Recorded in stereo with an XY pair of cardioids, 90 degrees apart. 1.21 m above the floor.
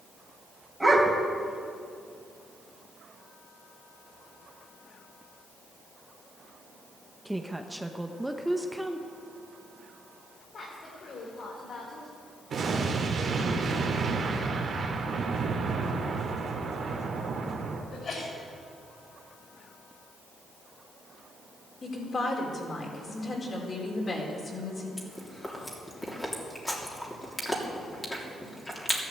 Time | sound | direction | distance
0.8 | a dog barking | 10° right | 3 m
7.2 | a woman speaking | 10° right | 0.9 m
10.5 | a woman speaking | 60° left | 4 m
12.5 | an explosion | 60° right | 2 m
17.9 | a sneeze | 50° left | 7.5 m
21.8 | a woman speaking | 40° left | 4.5 m
25.0 | chewing | 15° left | 3 m